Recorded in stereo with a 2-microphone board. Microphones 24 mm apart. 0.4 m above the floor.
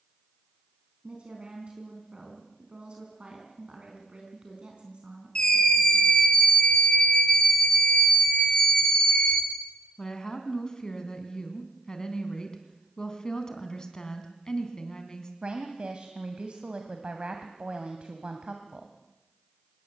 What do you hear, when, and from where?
1.0 s a woman speaking: 35° right (ahead or behind), 4.5 m
5.3 s a scream: 35° left (ahead or behind), 6 m
10.0 s a woman speaking: 30° left (ahead or behind), 3.5 m
15.4 s a woman speaking: 40° right (ahead or behind), 2 m